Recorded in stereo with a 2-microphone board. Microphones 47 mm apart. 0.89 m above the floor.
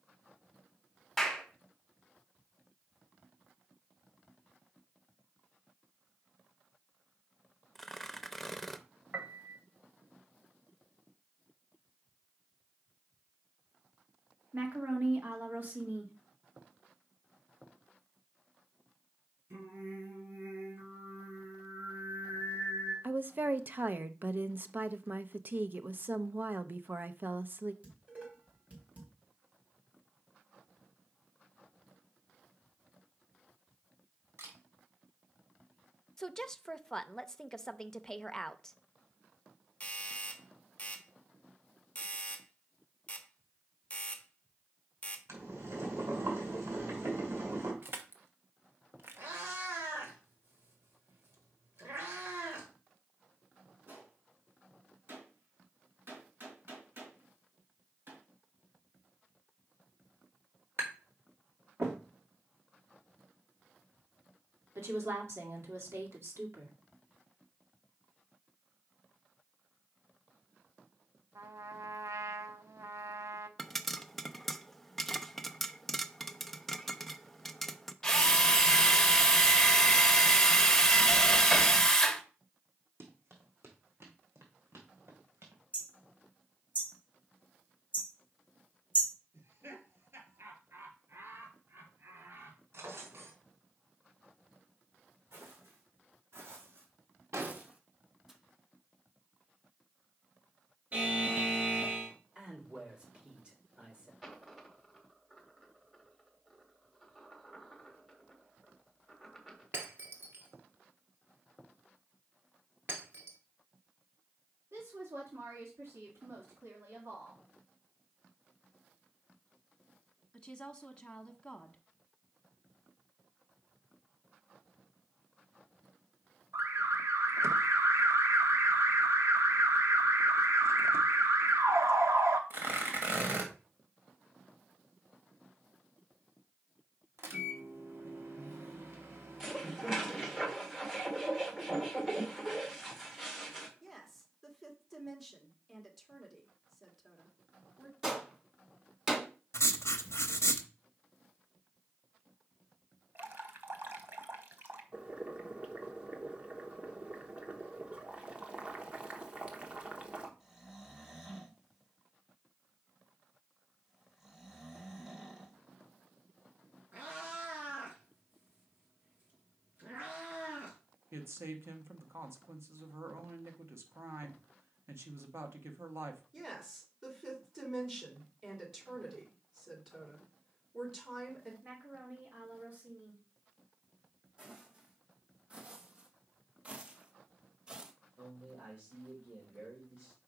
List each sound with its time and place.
1.2 s a clap: centre (ahead or behind), 2.5 m
7.8 s tearing paper: 5° left (ahead or behind), 0.5 m
9.1 s a piano: 40° right (ahead or behind), 0.8 m
14.5 s a woman speaking: 40° right (ahead or behind), 1.8 m
19.5 s singing: 75° right (ahead or behind), 3.5 m
23.0 s a woman speaking: 45° right (ahead or behind), 0.5 m
27.8 s dishes clattering: 30° right (ahead or behind), 3 m
34.4 s a camera shutter: 80° right, 3.5 m
36.2 s a woman speaking: 10° left (ahead or behind), 0.5 m
39.8 s a doorbell: 30° left (ahead or behind), 1.0 m
45.3 s boiling: 85° right, 3 m
47.8 s crushing: 55° right (ahead or behind), 1.0 m
49.2 s a cat meowing: 65° right (ahead or behind), 2 m
53.9 s a gunshot: 50° right (ahead or behind), 3.5 m
60.8 s tapping: 60° right (ahead or behind), 2 m
64.8 s a woman speaking: 70° right (ahead or behind), 2 m
71.3 s a trumpet: 80° right, 0.7 m
73.6 s a pop: 5° left (ahead or behind), 0.5 m
78.0 s a drill: 10° left (ahead or behind), 1.0 m
83.0 s running footsteps: 60° right (ahead or behind), 1.8 m; by 85.6 s 70° right (ahead or behind), 3 m
85.7 s hammering: 35° right (ahead or behind), 4 m
89.3 s laughter: 60° right (ahead or behind), 2.5 m
92.7 s a drawer: 70° right (ahead or behind), 2.5 m
95.3 s footsteps: 75° right (ahead or behind), 3 m; by 98.3 s 5° right (ahead or behind), 1.3 m
97.3 s an explosion: 70° right (ahead or behind), 1.0 m
100.9 s a buzzer: 30° right (ahead or behind), 2 m
102.3 s a man speaking: 20° right (ahead or behind), 3 m
104.2 s a dropped coin: centre (ahead or behind), 1.7 m
109.7 s breaking glass: 55° right (ahead or behind), 1.4 m
114.7 s a woman speaking: 65° right (ahead or behind), 1.9 m
120.3 s a woman speaking: 20° left (ahead or behind), 0.9 m
126.5 s an alarm: 80° right, 0.9 m
132.5 s tearing paper: 55° right (ahead or behind), 1.8 m
137.2 s a microwave: 60° right (ahead or behind), 1.3 m
139.4 s dishes clattering: 10° right (ahead or behind), 2.5 m
143.8 s a woman speaking: centre (ahead or behind), 1.5 m
148.0 s a gunshot: 10° right (ahead or behind), 1.4 m
149.5 s writing: 75° left (ahead or behind), 0.7 m
153.2 s dripping: 55° right (ahead or behind), 1.1 m
154.9 s boiling: 30° right (ahead or behind), 1.0 m
160.4 s snoring: 10° right (ahead or behind), 1.5 m
166.9 s a cat meowing: 40° right (ahead or behind), 2.5 m
171.1 s a woman speaking: 65° right (ahead or behind), 1.1 m
176.3 s a woman speaking: 10° right (ahead or behind), 3 m
181.6 s a woman speaking: 35° right (ahead or behind), 3 m
184.4 s footsteps: 20° right (ahead or behind), 2.5 m; by 187.9 s 15° right (ahead or behind), 1.1 m
188.2 s a man speaking: 40° right (ahead or behind), 3 m